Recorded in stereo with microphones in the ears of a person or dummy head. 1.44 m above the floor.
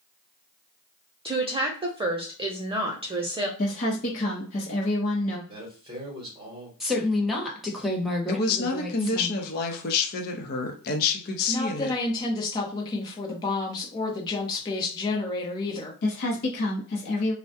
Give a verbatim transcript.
To attack the first is not to assail. This has become, as everyone knows. That affair was all... Certainly not, declared Margaret. It was not a condition of life which fitted her, and she could see Not that I intend to stop looking for the bombs or the jump space generator either. This has become, as everyone...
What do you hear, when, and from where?
1.2 s a woman speaking: 20° right (ahead or behind), 0.7 m
3.6 s a woman speaking: 40° left (ahead or behind), 0.8 m
5.5 s a man speaking: 25° right (ahead or behind), 1.1 m
6.8 s a woman speaking: centre (ahead or behind), 0.8 m
8.3 s a woman speaking: 50° left (ahead or behind), 0.7 m
11.5 s a woman speaking: 25° left (ahead or behind), 0.8 m
16.0 s a woman speaking: 60° left (ahead or behind), 1.2 m